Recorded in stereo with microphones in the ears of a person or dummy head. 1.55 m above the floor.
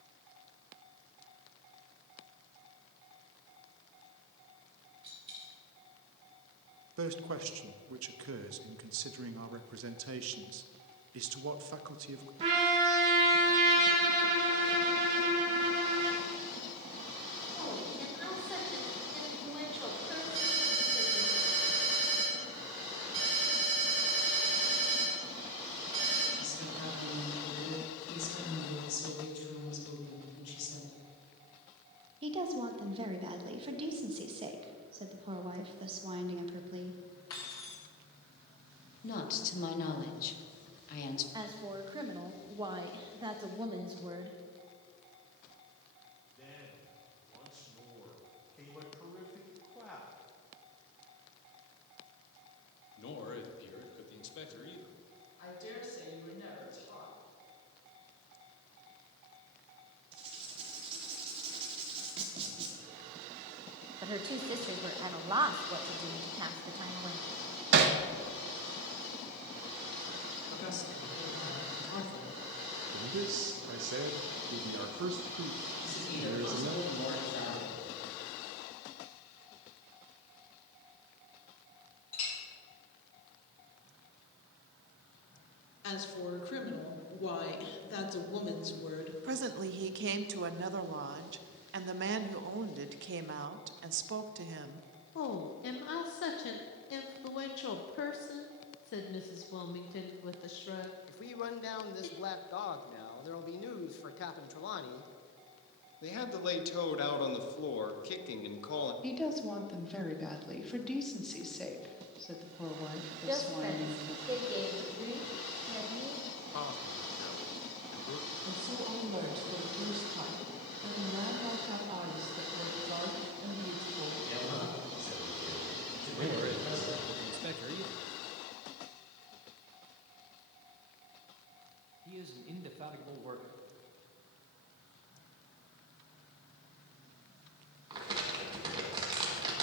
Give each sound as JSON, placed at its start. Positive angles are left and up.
{"t": 5.0, "sound": "a dropped coin", "side_deg": -25, "distance_m": 1.1}
{"t": 7.0, "sound": "a man speaking", "side_deg": -70, "distance_m": 0.6}
{"t": 12.4, "sound": "a trumpet", "side_deg": -40, "distance_m": 1.7}
{"t": 17.5, "sound": "a woman speaking", "side_deg": 5, "distance_m": 2.5}
{"t": 20.3, "sound": "a ringtone", "side_deg": -25, "distance_m": 2.5}
{"t": 26.4, "sound": "a woman speaking", "side_deg": 75, "distance_m": 3.5}
{"t": 32.2, "sound": "a woman speaking", "side_deg": -30, "distance_m": 1.1}
{"t": 37.3, "sound": "cutlery clinking", "side_deg": 15, "distance_m": 0.8}
{"t": 39.0, "sound": "a woman speaking", "side_deg": 50, "distance_m": 1.3}
{"t": 41.3, "sound": "a woman speaking", "side_deg": -20, "distance_m": 0.9}
{"t": 46.3, "sound": "a man speaking", "side_deg": 5, "distance_m": 1.6}
{"t": 53.0, "sound": "a man speaking", "side_deg": 65, "distance_m": 1.1}
{"t": 55.4, "sound": "a woman speaking", "side_deg": 70, "distance_m": 4.5}
{"t": 60.1, "sound": "writing", "side_deg": -35, "distance_m": 1.5}
{"t": 64.0, "sound": "a woman speaking", "side_deg": -20, "distance_m": 0.7}
{"t": 67.7, "sound": "hammering", "side_deg": -60, "distance_m": 0.7}
{"t": 70.5, "sound": "a man speaking", "side_deg": 65, "distance_m": 2.0}
{"t": 72.9, "sound": "a man speaking", "side_deg": -70, "distance_m": 0.6}
{"t": 75.8, "sound": "a man speaking", "side_deg": 80, "distance_m": 2.5}
{"t": 82.1, "sound": "a clink", "side_deg": 40, "distance_m": 4.0}
{"t": 85.8, "sound": "a woman speaking", "side_deg": 65, "distance_m": 1.7}
{"t": 89.2, "sound": "a woman speaking", "side_deg": -55, "distance_m": 0.6}
{"t": 95.2, "sound": "a woman speaking", "side_deg": 55, "distance_m": 0.6}
{"t": 101.1, "sound": "a man speaking", "side_deg": 55, "distance_m": 0.7}
{"t": 106.0, "sound": "a man speaking", "side_deg": 85, "distance_m": 0.9}
{"t": 109.0, "sound": "a woman speaking", "side_deg": 5, "distance_m": 1.1}
{"t": 113.3, "sound": "a woman speaking", "side_deg": -15, "distance_m": 1.4}
{"t": 116.5, "sound": "a man speaking", "side_deg": 85, "distance_m": 0.6}
{"t": 118.5, "sound": "a woman speaking", "side_deg": -35, "distance_m": 1.3}
{"t": 124.3, "sound": "a man speaking", "side_deg": 15, "distance_m": 4.0}
{"t": 126.1, "sound": "a man speaking", "side_deg": -40, "distance_m": 0.6}
{"t": 132.1, "sound": "a man speaking", "side_deg": -30, "distance_m": 0.7}
{"t": 137.9, "sound": "crumpling", "side_deg": -30, "distance_m": 1.5}